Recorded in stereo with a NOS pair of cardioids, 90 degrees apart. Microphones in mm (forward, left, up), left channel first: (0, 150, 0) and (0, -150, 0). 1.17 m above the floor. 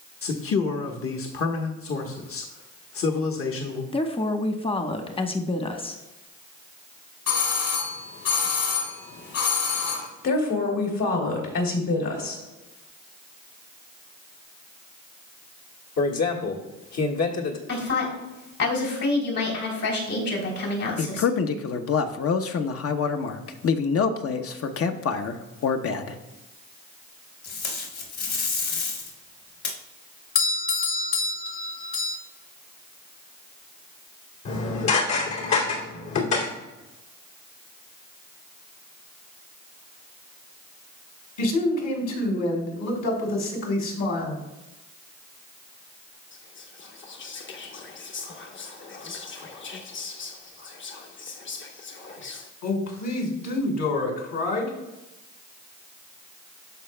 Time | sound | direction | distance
0.2 | a man speaking | 45° left | 1.2 m
3.9 | a woman speaking | 20° left | 1.1 m
7.3 | a doorbell | 50° left | 3 m
10.2 | a woman speaking | 65° left | 3 m
16.0 | a man speaking | 60° left | 1.7 m
17.7 | a woman speaking | 65° left | 3.5 m
21.0 | a man speaking | 50° left | 0.8 m
27.4 | tape being pulled | 60° left | 3 m
30.4 | a doorbell | 45° left | 2 m
34.5 | dishes clattering | 65° left | 2.5 m
41.4 | a man speaking | 65° left | 3 m
46.3 | whispering | 40° left | 1.0 m
52.6 | a man speaking | 65° left | 3.5 m